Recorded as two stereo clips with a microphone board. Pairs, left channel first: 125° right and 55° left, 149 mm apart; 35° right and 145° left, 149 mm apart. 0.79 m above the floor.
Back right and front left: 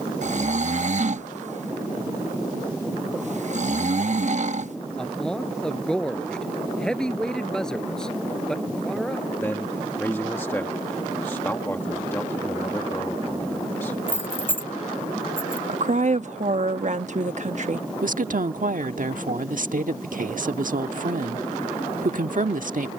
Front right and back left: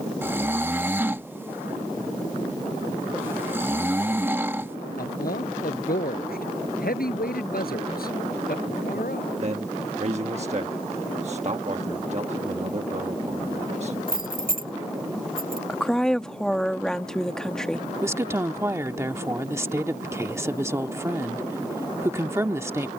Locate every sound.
0.2 s snoring: 75° left
5.0 s a man speaking: 40° right
9.4 s a man speaking: 165° left
14.1 s keys jangling: 160° left
15.7 s a woman speaking: 50° left
18.0 s a woman speaking: 75° left